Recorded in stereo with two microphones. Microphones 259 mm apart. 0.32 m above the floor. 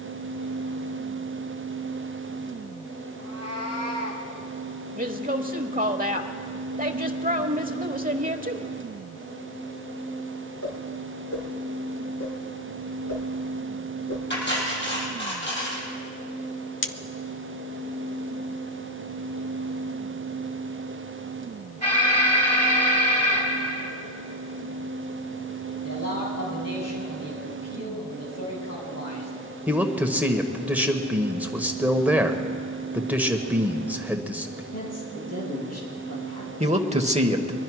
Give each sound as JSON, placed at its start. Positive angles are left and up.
{"t": 3.2, "sound": "a cat meowing", "side_deg": 60, "distance_m": 4.0}
{"t": 5.0, "sound": "a woman speaking", "side_deg": -30, "distance_m": 1.1}
{"t": 10.6, "sound": "a whoosh", "side_deg": 65, "distance_m": 3.5}
{"t": 14.3, "sound": "cutlery clinking", "side_deg": 45, "distance_m": 6.0}
{"t": 16.8, "sound": "cutlery clinking", "side_deg": 50, "distance_m": 0.8}
{"t": 21.8, "sound": "an alarm", "side_deg": 30, "distance_m": 2.5}
{"t": 25.8, "sound": "a man speaking", "side_deg": 75, "distance_m": 7.0}
{"t": 29.7, "sound": "a man speaking", "side_deg": -5, "distance_m": 1.1}
{"t": 34.7, "sound": "a man speaking", "side_deg": 70, "distance_m": 7.0}
{"t": 36.6, "sound": "a man speaking", "side_deg": -25, "distance_m": 0.9}